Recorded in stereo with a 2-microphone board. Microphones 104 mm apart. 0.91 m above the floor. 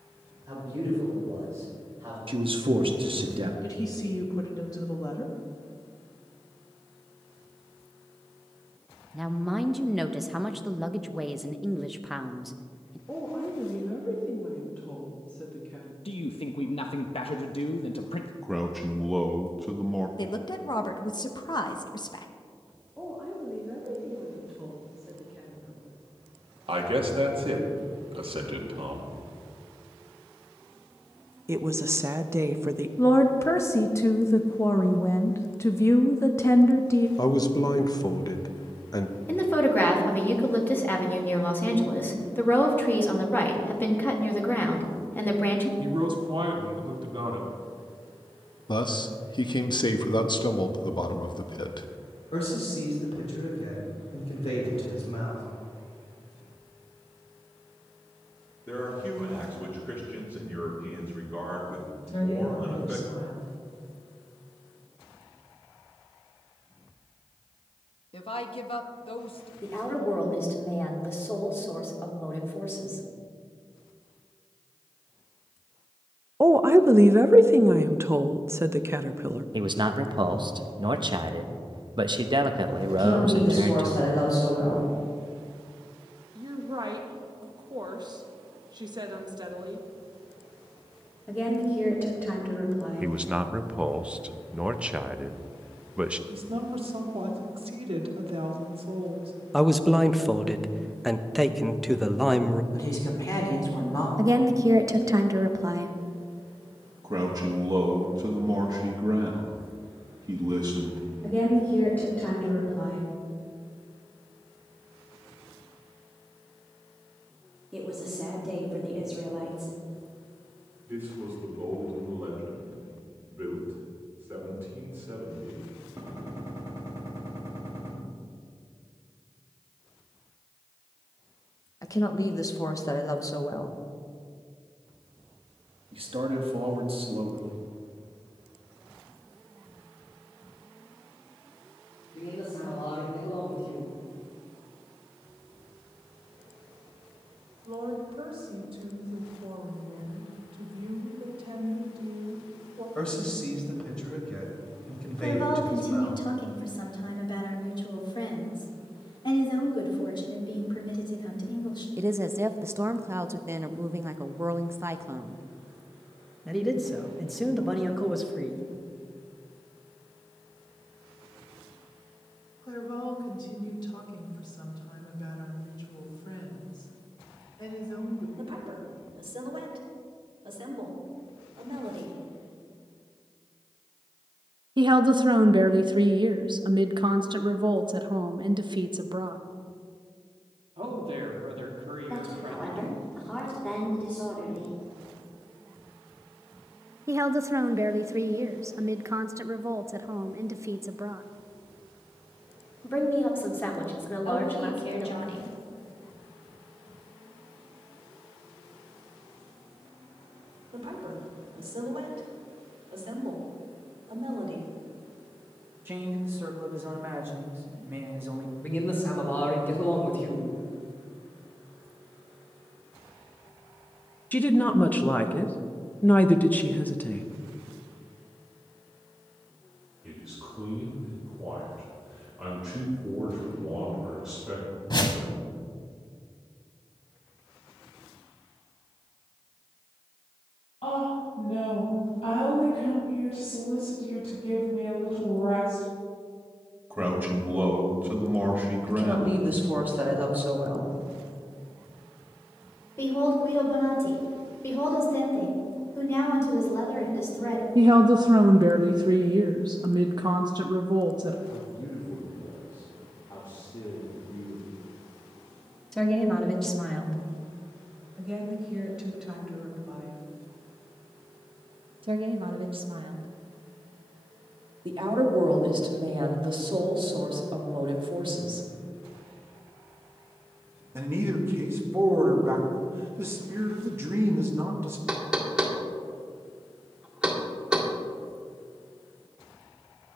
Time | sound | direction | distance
0.5 | a man speaking | 35° right (ahead or behind) | 4.5 m
2.3 | a man speaking | 60° right (ahead or behind) | 1.0 m
3.6 | a woman speaking | 35° left (ahead or behind) | 1.2 m
9.1 | a woman speaking | centre (ahead or behind) | 0.6 m
13.1 | a woman speaking | 15° left (ahead or behind) | 1.4 m
16.1 | a man speaking | 65° left (ahead or behind) | 0.6 m
18.4 | a man speaking | centre (ahead or behind) | 0.7 m
20.2 | a woman speaking | 45° left (ahead or behind) | 0.9 m
23.0 | a woman speaking | 5° right (ahead or behind) | 2 m
26.7 | a man speaking | 60° right (ahead or behind) | 1.7 m
31.5 | a woman speaking | 25° right (ahead or behind) | 0.6 m
33.0 | a woman speaking | 25° left (ahead or behind) | 0.7 m
37.2 | a man speaking | 40° left (ahead or behind) | 0.8 m
39.3 | a woman speaking | 20° left (ahead or behind) | 1.7 m
45.8 | a man speaking | 50° right (ahead or behind) | 1.8 m
48.7 | a man speaking | 45° left (ahead or behind) | 0.8 m
52.3 | a man speaking | 70° left (ahead or behind) | 2.5 m
58.7 | a man speaking | 25° left (ahead or behind) | 2 m
62.1 | a woman speaking | 80° left | 5 m
68.1 | a woman speaking | 60° left (ahead or behind) | 1.0 m
69.6 | a woman speaking | 25° left (ahead or behind) | 2.5 m
76.4 | a woman speaking | 25° right (ahead or behind) | 0.5 m
79.5 | a man speaking | 50° right (ahead or behind) | 0.8 m
82.9 | a woman speaking | 40° left (ahead or behind) | 4.5 m
86.3 | a woman speaking | 45° right (ahead or behind) | 1.3 m
91.3 | a woman speaking | 25° left (ahead or behind) | 2.5 m
93.0 | a man speaking | 10° right (ahead or behind) | 0.6 m
96.3 | a woman speaking | 65° right (ahead or behind) | 1.7 m
99.5 | a man speaking | centre (ahead or behind) | 0.6 m
102.7 | a woman speaking | 35° left (ahead or behind) | 2 m
104.2 | a woman speaking | 30° right (ahead or behind) | 0.9 m
107.0 | a man speaking | 35° right (ahead or behind) | 1.3 m
111.2 | a woman speaking | 15° left (ahead or behind) | 3 m
117.7 | a woman speaking | 5° right (ahead or behind) | 2 m
120.9 | a man speaking | 20° right (ahead or behind) | 3 m
126.0 | a gunshot | 30° right (ahead or behind) | 2.5 m
131.8 | a woman speaking | 35° left (ahead or behind) | 0.9 m
135.9 | a man speaking | 65° right (ahead or behind) | 1.6 m
142.1 | a man speaking | 65° left (ahead or behind) | 3 m
147.6 | a woman speaking | 60° right (ahead or behind) | 3.5 m
152.9 | a man speaking | 10° left (ahead or behind) | 3.5 m
155.2 | a woman speaking | 45° left (ahead or behind) | 2.5 m
162.0 | a woman speaking | 25° right (ahead or behind) | 0.6 m
166.4 | a man speaking | centre (ahead or behind) | 1.4 m
172.6 | a woman speaking | 45° left (ahead or behind) | 2.5 m
178.4 | a woman speaking | 55° right (ahead or behind) | 2.5 m
184.8 | a woman speaking | 50° right (ahead or behind) | 0.8 m
190.8 | a man speaking | 65° right (ahead or behind) | 2 m
192.1 | a woman speaking | 15° left (ahead or behind) | 2.5 m
197.1 | a woman speaking | 30° right (ahead or behind) | 0.5 m
202.8 | a woman speaking | 20° left (ahead or behind) | 2.5 m
204.2 | a woman speaking | 70° left (ahead or behind) | 2 m
210.7 | a woman speaking | 65° right (ahead or behind) | 3 m
215.8 | a man speaking | 20° right (ahead or behind) | 1.3 m
218.6 | a man speaking | 20° left (ahead or behind) | 2 m
224.3 | a woman speaking | 15° left (ahead or behind) | 0.7 m
230.0 | a man speaking | 5° right (ahead or behind) | 4 m
234.9 | a whoosh | 45° left (ahead or behind) | 1.0 m
240.8 | a woman speaking | 85° left | 5 m
246.9 | a man speaking | 10° right (ahead or behind) | 2 m
248.9 | a woman speaking | 15° right (ahead or behind) | 2 m
253.0 | a woman speaking | 25° left (ahead or behind) | 3.5 m
257.8 | a woman speaking | 40° right (ahead or behind) | 0.7 m
261.5 | a man speaking | 50° left (ahead or behind) | 2 m
265.9 | a woman speaking | 5° left (ahead or behind) | 1.8 m
268.2 | a woman speaking | 5° right (ahead or behind) | 4 m
272.0 | a woman speaking | 60° right (ahead or behind) | 0.8 m
274.9 | a woman speaking | 50° right (ahead or behind) | 2 m
280.9 | a man speaking | 25° right (ahead or behind) | 1.5 m
285.1 | knocking | 5° right (ahead or behind) | 1.9 m